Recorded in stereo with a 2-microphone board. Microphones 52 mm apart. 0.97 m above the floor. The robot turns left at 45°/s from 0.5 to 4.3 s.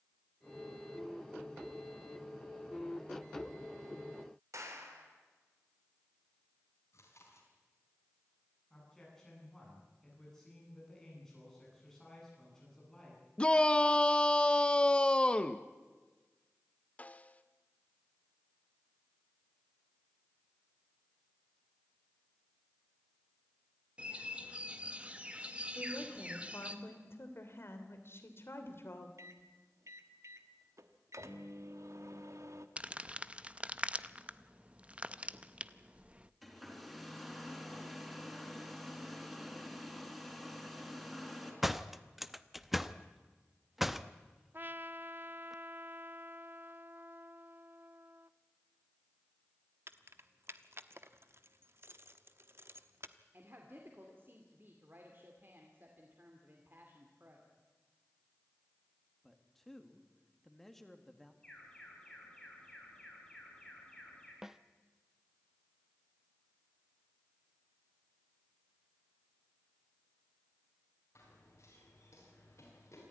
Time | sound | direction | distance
4.5 | a clap | 80° right | 3.5 m
6.9 | chewing | 65° left (ahead or behind) | 4.5 m
8.7 | a man speaking | 10° left (ahead or behind) | 9.5 m
13.4 | a shout | 20° left (ahead or behind) | 0.7 m
17.0 | a snare drum | 30° left (ahead or behind) | 0.8 m
24.0 | a bird | 25° right (ahead or behind) | 1.4 m
25.8 | a woman speaking | 50° left (ahead or behind) | 3 m
29.2 | a microwave | 75° right (ahead or behind) | 1.2 m
32.8 | crumpling | 25° right (ahead or behind) | 0.6 m
36.4 | a hair dryer | centre (ahead or behind) | 3.5 m
41.6 | a door slam | 5° right (ahead or behind) | 0.7 m
44.5 | a trumpet | 45° right (ahead or behind) | 0.5 m
49.9 | keys jangling | 55° right (ahead or behind) | 1.0 m
53.3 | a woman speaking | 45° right (ahead or behind) | 2.5 m
59.2 | a man speaking | 5° left (ahead or behind) | 2.0 m
61.4 | an alarm | 15° left (ahead or behind) | 7.5 m
64.4 | a snare drum | 10° right (ahead or behind) | 0.5 m
71.2 | running footsteps | 60° left (ahead or behind) | 9.5 m